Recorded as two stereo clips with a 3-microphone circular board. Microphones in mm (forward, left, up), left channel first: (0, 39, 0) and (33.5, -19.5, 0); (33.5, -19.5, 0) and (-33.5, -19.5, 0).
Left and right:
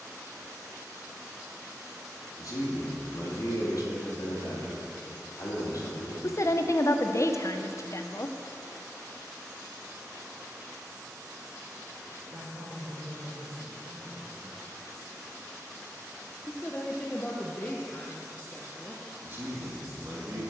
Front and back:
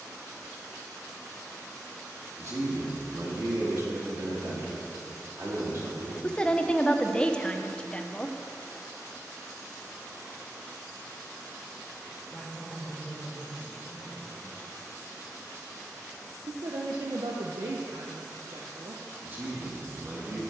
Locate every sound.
2.4 s a man speaking: 150° left, 3 m
6.2 s a woman speaking: 75° left, 0.6 m
12.3 s a man speaking: 90° right, 2.5 m
16.5 s a woman speaking: 175° right, 0.7 m
19.2 s a man speaking: 120° right, 1.7 m